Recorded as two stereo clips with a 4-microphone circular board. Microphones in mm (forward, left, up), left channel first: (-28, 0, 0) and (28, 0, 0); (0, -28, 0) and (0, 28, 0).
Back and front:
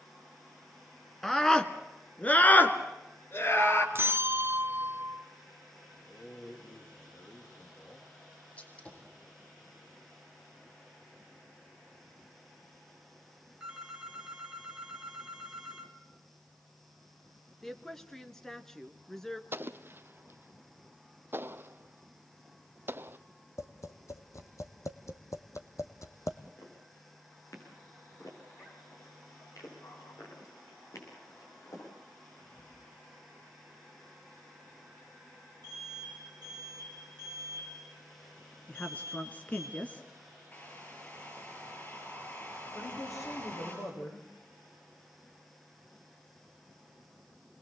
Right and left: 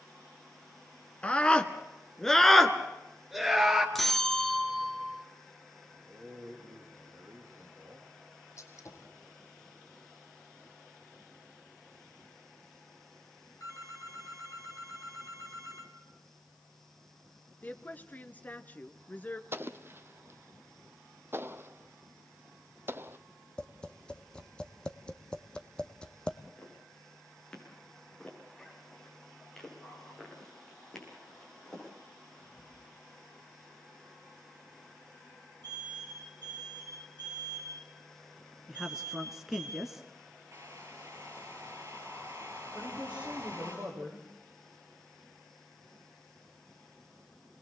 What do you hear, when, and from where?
1.2 s a scream: 100° right, 1.4 m; by 3.9 s 175° left, 2 m
4.0 s a bell: 5° right, 1.0 m
5.9 s a man speaking: 140° left, 5.5 m
8.6 s a gunshot: 115° right, 3.5 m
13.6 s a phone ringing: 80° right, 2 m
17.6 s a woman speaking: 105° right, 1.3 m
19.5 s an explosion: 45° left, 0.8 m
23.6 s tapping: 165° right, 1.5 m
26.6 s footsteps: 160° right, 6.5 m; by 31.9 s 170° right, 9 m
32.4 s whispering: 140° right, 7 m
35.6 s an alarm: 140° right, 6.5 m
38.7 s a man speaking: 170° left, 1.8 m
40.5 s a hair dryer: 125° left, 6.5 m
42.8 s a man speaking: 165° left, 8 m